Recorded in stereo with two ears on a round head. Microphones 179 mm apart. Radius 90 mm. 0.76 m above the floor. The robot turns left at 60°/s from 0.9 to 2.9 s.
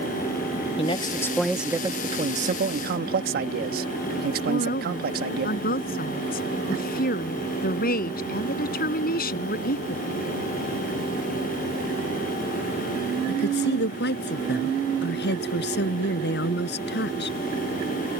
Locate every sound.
0.8 s a man speaking: 35° left; by 5.5 s 85° right
4.5 s a woman speaking: 50° left (ahead or behind)
13.3 s a woman speaking: 60° left (ahead or behind)